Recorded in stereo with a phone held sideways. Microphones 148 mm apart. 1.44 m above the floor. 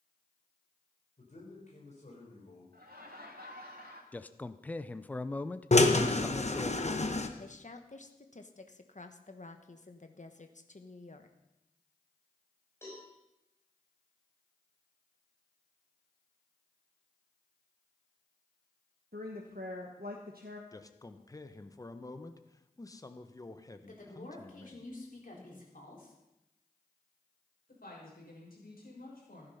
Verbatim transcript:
Just compare him for a moment. They shout their statistics across the Rockies and the deserts to New York. During the prayer, like the chair. Just compare him for a moment with some of your heavy. That the glorification you speak of is false? The fight is beginning to be too much for me.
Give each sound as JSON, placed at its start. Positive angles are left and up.
{"t": 1.2, "sound": "a man speaking", "side_deg": 50, "distance_m": 4.5}
{"t": 2.7, "sound": "laughter", "side_deg": -85, "distance_m": 3.0}
{"t": 4.1, "sound": "a man speaking", "side_deg": 10, "distance_m": 0.5}
{"t": 5.7, "sound": "a drill", "side_deg": 50, "distance_m": 1.1}
{"t": 7.4, "sound": "a woman speaking", "side_deg": 55, "distance_m": 1.1}
{"t": 12.8, "sound": "a cowbell", "side_deg": 15, "distance_m": 6.5}
{"t": 19.1, "sound": "a woman speaking", "side_deg": -85, "distance_m": 1.4}
{"t": 20.7, "sound": "a man speaking", "side_deg": 25, "distance_m": 1.0}
{"t": 23.9, "sound": "a woman speaking", "side_deg": 65, "distance_m": 4.0}
{"t": 27.7, "sound": "a woman speaking", "side_deg": 85, "distance_m": 5.5}